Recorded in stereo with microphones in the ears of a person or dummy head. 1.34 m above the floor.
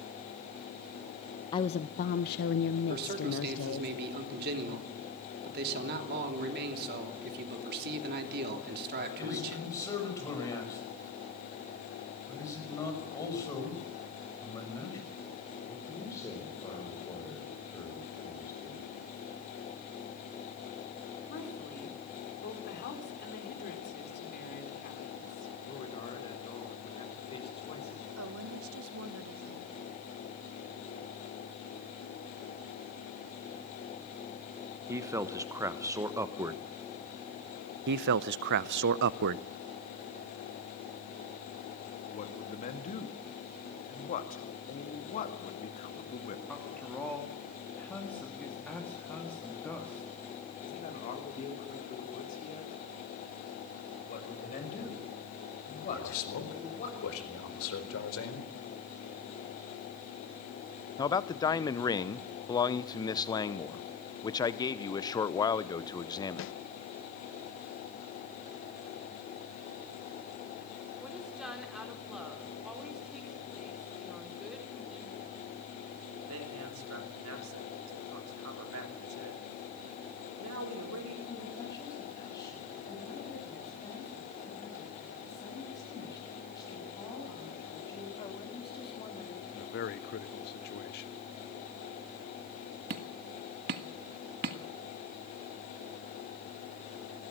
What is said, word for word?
I was a bombshell in your midst. Your circumstances may be uncongenial, but they shall not long remain so if you but perceive an ideal and strive to reach it. Conservatorians. But is it not also a menagerie? What do you say, Father Choir? Rightfully, both the helps and the hindrances to marriage happens. Lord Dara and Adol would have to face twice as much. Oh, and it's just one hundred. He felt his craft soar upward. He felt his craft soar upward. What would the men do? And what, oh, what would become of the whip? After all, handsome is as handsome dust. Isn't that an automobile coming through the woods yet? What would the men do? And what? To smoke? What question, Officer Tarzan? How about the diamond ring belonging to Miss Langmore, which I gave you a short while ago to examine? What is done out of love always takes place beyond good and evil. Then Anne strapped the knapsack to the cook's copper back of his head. Now we are ready to the touches of passion. The wonder has been some destination which they all are approaching, or at least is wondering. In a very critical situation.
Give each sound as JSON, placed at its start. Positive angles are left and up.
{"t": 1.5, "sound": "a woman speaking", "side_deg": 25, "distance_m": 0.6}
{"t": 2.9, "sound": "a man speaking", "side_deg": -45, "distance_m": 3.0}
{"t": 9.2, "sound": "a man speaking", "side_deg": 25, "distance_m": 6.0}
{"t": 15.7, "sound": "a man speaking", "side_deg": 25, "distance_m": 4.5}
{"t": 21.3, "sound": "a woman speaking", "side_deg": 45, "distance_m": 4.0}
{"t": 25.6, "sound": "a man speaking", "side_deg": 20, "distance_m": 3.5}
{"t": 28.2, "sound": "a woman speaking", "side_deg": -75, "distance_m": 1.8}
{"t": 34.9, "sound": "a man speaking", "side_deg": -20, "distance_m": 1.1}
{"t": 37.9, "sound": "a man speaking", "side_deg": -65, "distance_m": 0.6}
{"t": 42.1, "sound": "a man speaking", "side_deg": 35, "distance_m": 2.0}
{"t": 46.5, "sound": "a man speaking", "side_deg": 0, "distance_m": 2.0}
{"t": 50.6, "sound": "a man speaking", "side_deg": 30, "distance_m": 3.0}
{"t": 54.1, "sound": "a man speaking", "side_deg": 50, "distance_m": 6.5}
{"t": 55.9, "sound": "a man speaking", "side_deg": 90, "distance_m": 4.5}
{"t": 61.0, "sound": "a man speaking", "side_deg": 15, "distance_m": 0.9}
{"t": 66.4, "sound": "a snare drum", "side_deg": 55, "distance_m": 0.7}
{"t": 71.0, "sound": "a woman speaking", "side_deg": -10, "distance_m": 3.5}
{"t": 76.3, "sound": "a man speaking", "side_deg": -75, "distance_m": 4.0}
{"t": 81.3, "sound": "a woman speaking", "side_deg": 30, "distance_m": 9.5}
{"t": 88.2, "sound": "a woman speaking", "side_deg": 20, "distance_m": 3.5}
{"t": 89.5, "sound": "a man speaking", "side_deg": 55, "distance_m": 1.0}
{"t": 92.9, "sound": "hammering", "side_deg": -45, "distance_m": 1.5}